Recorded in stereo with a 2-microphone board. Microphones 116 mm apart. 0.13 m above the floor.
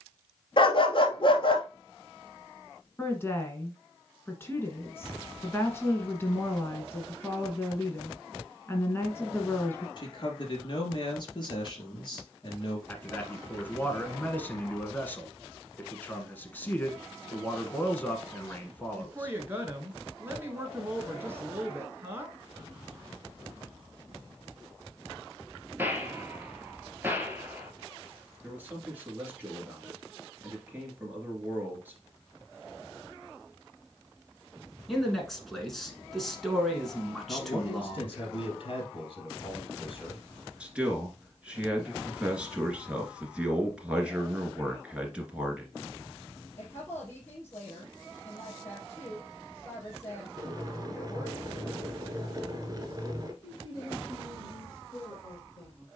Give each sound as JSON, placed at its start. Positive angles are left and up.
{"t": 0.6, "sound": "a dog barking", "side_deg": 50, "distance_m": 1.0}
{"t": 3.0, "sound": "a woman speaking", "side_deg": 20, "distance_m": 1.5}
{"t": 10.0, "sound": "a man speaking", "side_deg": 45, "distance_m": 2.0}
{"t": 12.9, "sound": "a man speaking", "side_deg": 15, "distance_m": 1.1}
{"t": 19.0, "sound": "a woman speaking", "side_deg": -20, "distance_m": 1.1}
{"t": 25.8, "sound": "a gunshot", "side_deg": -20, "distance_m": 1.1}
{"t": 28.4, "sound": "a man speaking", "side_deg": -20, "distance_m": 2.5}
{"t": 34.9, "sound": "a man speaking", "side_deg": 0, "distance_m": 1.5}
{"t": 37.3, "sound": "a man speaking", "side_deg": 50, "distance_m": 3.5}
{"t": 40.6, "sound": "a man speaking", "side_deg": -10, "distance_m": 1.8}
{"t": 46.6, "sound": "a woman speaking", "side_deg": 20, "distance_m": 4.0}
{"t": 50.4, "sound": "boiling", "side_deg": -35, "distance_m": 1.2}
{"t": 53.4, "sound": "a woman speaking", "side_deg": 45, "distance_m": 3.5}